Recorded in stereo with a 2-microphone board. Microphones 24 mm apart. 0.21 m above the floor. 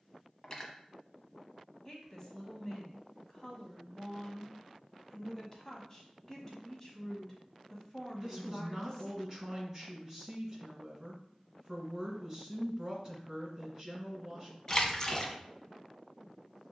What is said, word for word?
Take this little mint, colored, wan, and with a touch give to each root the form This was not all the triumph she received, however, for word was soon brought to her that General Washington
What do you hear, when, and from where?
0.4 s cutlery clinking: 30° left (ahead or behind), 0.7 m
1.9 s a woman speaking: 25° left (ahead or behind), 1.2 m
8.2 s a woman speaking: 25° right (ahead or behind), 2.5 m
14.7 s a splash: 30° left (ahead or behind), 0.6 m